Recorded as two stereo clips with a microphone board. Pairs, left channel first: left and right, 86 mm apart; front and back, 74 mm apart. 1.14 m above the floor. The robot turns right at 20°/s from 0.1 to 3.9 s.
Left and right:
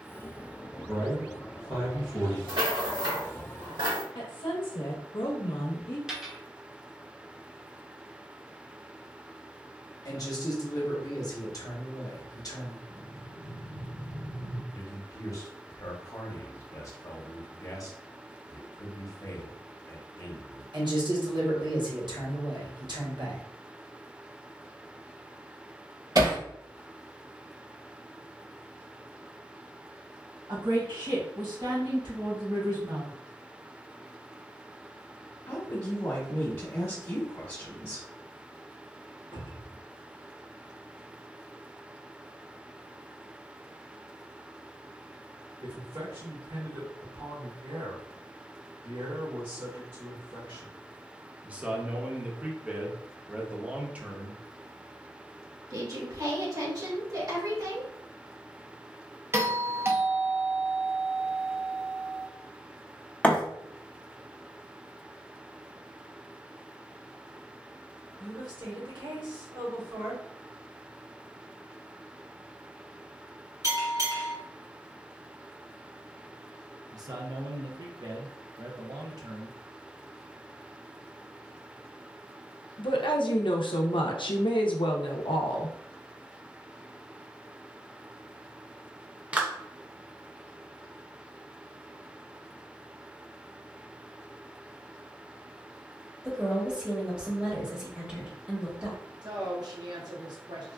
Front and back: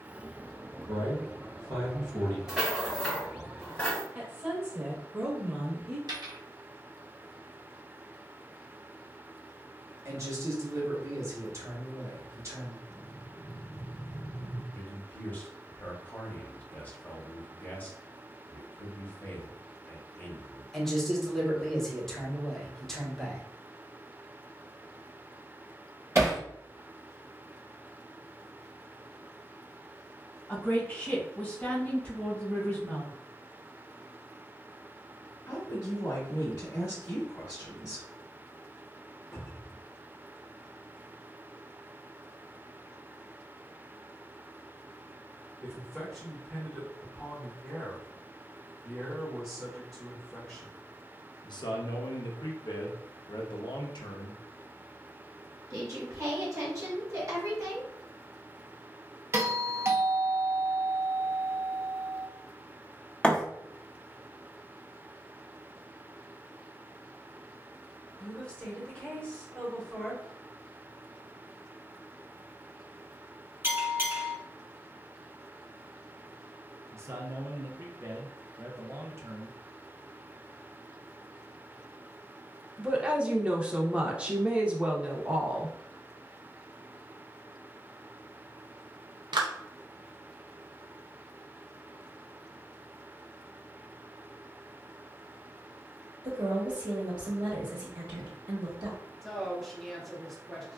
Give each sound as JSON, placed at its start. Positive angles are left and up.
{"t": 0.9, "sound": "a man speaking", "azimuth_deg": -165, "distance_m": 1.4}
{"t": 2.5, "sound": "a rattle", "azimuth_deg": -100, "distance_m": 1.6}
{"t": 4.2, "sound": "a woman speaking", "azimuth_deg": 125, "distance_m": 0.8}
{"t": 6.1, "sound": "a dropped coin", "azimuth_deg": -170, "distance_m": 0.8}
{"t": 10.1, "sound": "a man speaking", "azimuth_deg": 130, "distance_m": 1.0}
{"t": 12.9, "sound": "breathing", "azimuth_deg": -60, "distance_m": 1.2}
{"t": 14.7, "sound": "a man speaking", "azimuth_deg": 55, "distance_m": 0.9}
{"t": 20.7, "sound": "a man speaking", "azimuth_deg": -85, "distance_m": 1.1}
{"t": 26.1, "sound": "hammering", "azimuth_deg": -130, "distance_m": 1.8}
{"t": 30.5, "sound": "a woman speaking", "azimuth_deg": -70, "distance_m": 1.8}
{"t": 35.5, "sound": "a woman speaking", "azimuth_deg": 45, "distance_m": 1.0}
{"t": 39.3, "sound": "a cupboard door", "azimuth_deg": -90, "distance_m": 1.3}
{"t": 45.6, "sound": "a man speaking", "azimuth_deg": -85, "distance_m": 1.6}
{"t": 51.4, "sound": "a man speaking", "azimuth_deg": -15, "distance_m": 0.7}
{"t": 55.7, "sound": "a woman speaking", "azimuth_deg": -135, "distance_m": 1.4}
{"t": 59.3, "sound": "a doorbell", "azimuth_deg": -140, "distance_m": 0.5}
{"t": 63.2, "sound": "a thud", "azimuth_deg": 45, "distance_m": 0.7}
{"t": 68.2, "sound": "a woman speaking", "azimuth_deg": -75, "distance_m": 1.6}
{"t": 73.6, "sound": "a bell", "azimuth_deg": -125, "distance_m": 1.9}
{"t": 76.9, "sound": "a man speaking", "azimuth_deg": -125, "distance_m": 0.5}
{"t": 82.8, "sound": "a woman speaking", "azimuth_deg": 105, "distance_m": 0.5}
{"t": 89.3, "sound": "a clap", "azimuth_deg": -165, "distance_m": 0.5}
{"t": 96.2, "sound": "a woman speaking", "azimuth_deg": -160, "distance_m": 1.0}
{"t": 99.2, "sound": "a woman speaking", "azimuth_deg": -85, "distance_m": 0.6}